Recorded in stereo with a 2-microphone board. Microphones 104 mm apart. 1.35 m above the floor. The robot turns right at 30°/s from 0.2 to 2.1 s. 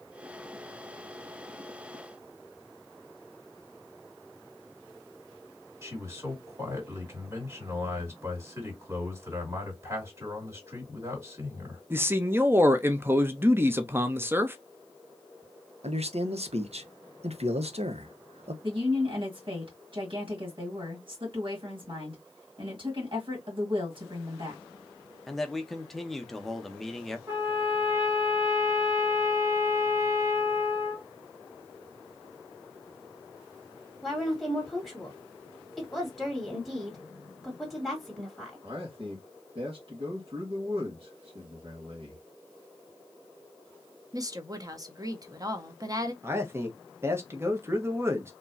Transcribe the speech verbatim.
She was so quietly conventionalized by city clothes that I might have passed her on the street without seeing her. The Signor imposed duties upon the serf. Understand the speech and feel a stir. The Union and its fate, gigantic as they were, slipped away from his mind, and it took an effort of the will to bring them back. And that we continue to hold a meeting every... Why weren't they more punctual? It was dirty indeed, but what did that signify? I think best to go through the woods, said the valet. Mister Woodhouse agreed to it all, but added, I think best to go through the woods.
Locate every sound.
5.8 s a man speaking: 30° right (ahead or behind), 2.5 m
11.9 s a man speaking: 20° right (ahead or behind), 0.6 m
15.8 s a man speaking: 85° right, 1.0 m
18.6 s a woman speaking: 50° right (ahead or behind), 2 m
25.3 s a man speaking: centre (ahead or behind), 0.9 m
27.3 s a trumpet: 25° right (ahead or behind), 1.7 m
34.0 s a woman speaking: centre (ahead or behind), 2 m
38.6 s a man speaking: 50° right (ahead or behind), 1.5 m
44.1 s a woman speaking: 35° right (ahead or behind), 0.8 m
46.2 s a man speaking: 25° right (ahead or behind), 1.2 m